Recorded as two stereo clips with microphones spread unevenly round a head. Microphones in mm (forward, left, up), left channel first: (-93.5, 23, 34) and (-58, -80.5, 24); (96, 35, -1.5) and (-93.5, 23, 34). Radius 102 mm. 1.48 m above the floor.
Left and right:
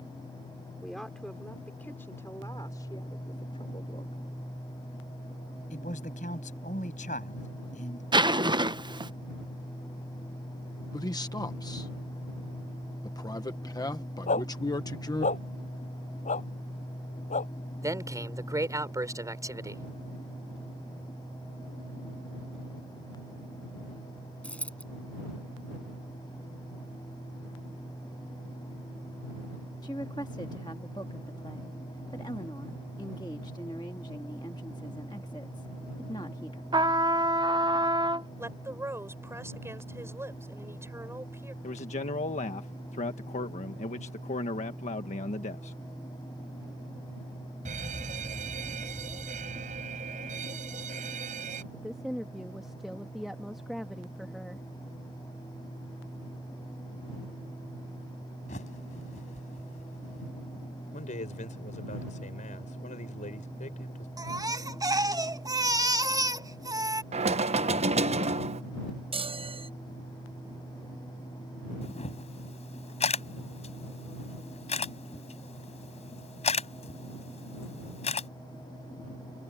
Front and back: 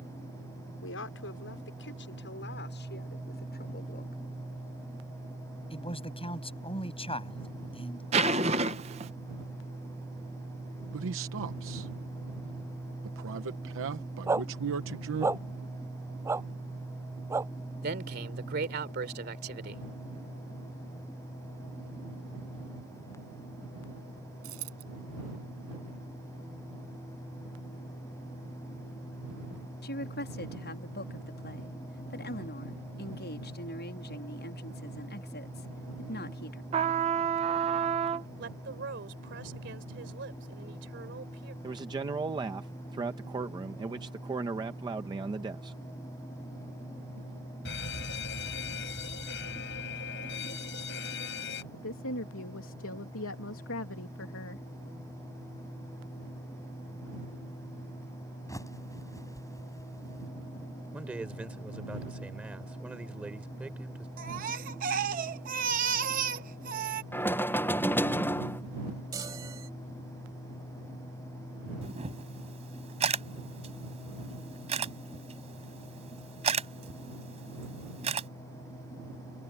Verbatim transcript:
We ought to have left the kitchen till last, she added with a troubled look. It was the Count's only child, and... But he stops. The private path by which we are to journey. Then came the great outburst of activity. She requested to have the book of the play, but Eleanor, engaged in arranging the entrances and exits, did not heed her. Let the rose press against his lips in an eternal peer. There was a general laugh throughout the courtroom, at which the coroner rapped loudly on the desk. This interview was still of the utmost gravity for her. One day, as Vincent was about to say Mass, one of these ladies begged him to...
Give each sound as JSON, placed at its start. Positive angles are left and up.
{"t": 0.8, "sound": "a woman speaking", "azimuth_deg": 20}
{"t": 5.7, "sound": "a man speaking", "azimuth_deg": 65}
{"t": 8.1, "sound": "a zipper", "azimuth_deg": -120}
{"t": 10.9, "sound": "a man speaking", "azimuth_deg": 165}
{"t": 14.3, "sound": "a dog barking", "azimuth_deg": 110}
{"t": 17.8, "sound": "a man speaking", "azimuth_deg": -130}
{"t": 24.4, "sound": "a dropped coin", "azimuth_deg": -175}
{"t": 29.8, "sound": "a woman speaking", "azimuth_deg": 40}
{"t": 36.7, "sound": "a trumpet", "azimuth_deg": -120}
{"t": 38.4, "sound": "a woman speaking", "azimuth_deg": -140}
{"t": 41.6, "sound": "a man speaking", "azimuth_deg": 115}
{"t": 47.6, "sound": "a fire alarm", "azimuth_deg": -35}
{"t": 51.7, "sound": "a woman speaking", "azimuth_deg": 20}
{"t": 58.5, "sound": "a bird", "azimuth_deg": 80}
{"t": 60.9, "sound": "a man speaking", "azimuth_deg": 100}
{"t": 64.2, "sound": "a baby crying", "azimuth_deg": -130}
{"t": 67.1, "sound": "knocking", "azimuth_deg": -80}
{"t": 69.1, "sound": "a chime", "azimuth_deg": -105}
{"t": 71.8, "sound": "a camera shutter", "azimuth_deg": 125}